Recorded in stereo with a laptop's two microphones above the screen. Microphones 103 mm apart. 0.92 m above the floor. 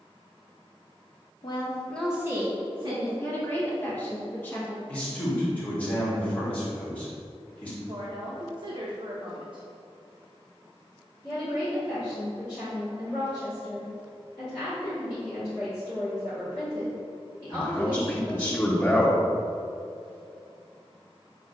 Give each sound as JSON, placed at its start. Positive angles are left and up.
{"t": 1.4, "sound": "a woman speaking", "side_deg": 50, "distance_m": 0.7}
{"t": 3.2, "sound": "a woman speaking", "side_deg": 20, "distance_m": 1.0}
{"t": 4.9, "sound": "a man speaking", "side_deg": 15, "distance_m": 1.8}
{"t": 7.8, "sound": "a woman speaking", "side_deg": -55, "distance_m": 0.5}
{"t": 11.2, "sound": "a woman speaking", "side_deg": 35, "distance_m": 1.8}
{"t": 17.5, "sound": "a man speaking", "side_deg": 25, "distance_m": 0.8}